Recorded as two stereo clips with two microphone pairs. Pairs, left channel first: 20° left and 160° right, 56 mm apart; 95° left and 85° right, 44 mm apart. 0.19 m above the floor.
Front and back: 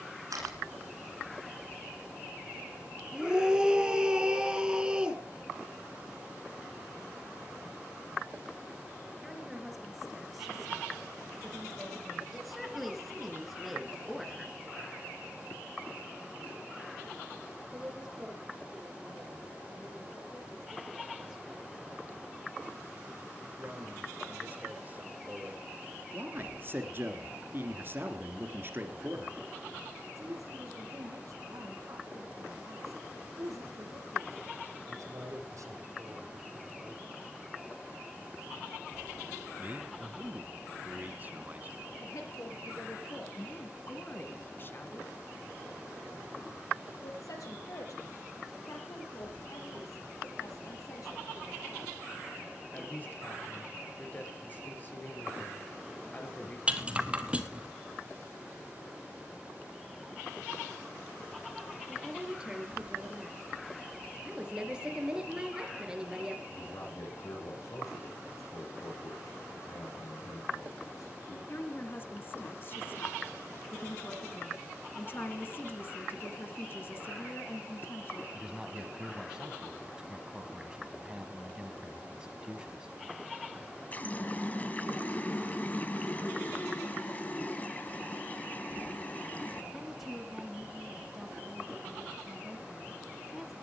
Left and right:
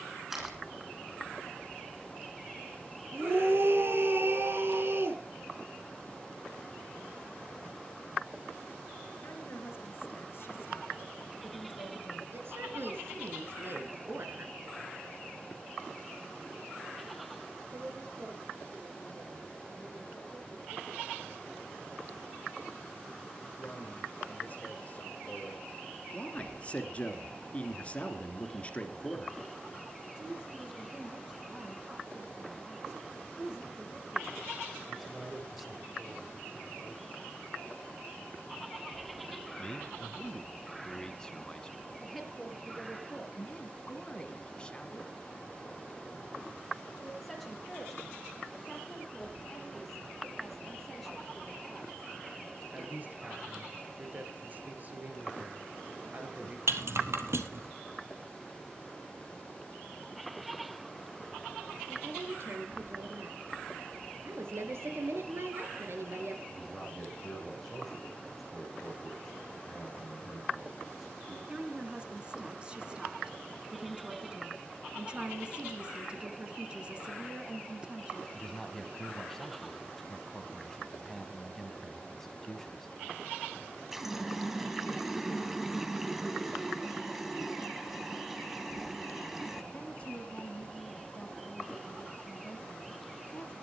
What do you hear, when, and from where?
0.3 s a camera shutter: 165° right, 6 m
3.1 s a scream: 90° right, 2.5 m
9.2 s a woman speaking: 110° left, 2.5 m
12.3 s a woman speaking: 75° right, 2.5 m
17.7 s a woman speaking: 80° right, 9 m
23.4 s a man speaking: 145° left, 2.5 m
26.1 s a man speaking: 155° left, 2.5 m
30.2 s a woman speaking: 155° right, 4 m
34.9 s a man speaking: 165° right, 4.5 m
39.6 s a man speaking: 160° left, 1.3 m
42.0 s a woman speaking: 5° left, 4.5 m
43.4 s a woman speaking: 40° left, 1.7 m
47.0 s a woman speaking: 10° left, 4.5 m
52.7 s a man speaking: 35° right, 4 m
56.7 s a rattle: 95° right, 1.9 m
61.9 s a woman speaking: 90° right, 3 m
66.5 s a man speaking: 5° left, 9 m
71.5 s a woman speaking: 20° right, 2 m
78.3 s a man speaking: 160° left, 1.6 m
83.9 s a running tap: 10° right, 0.7 m
89.7 s a woman speaking: 115° left, 1.4 m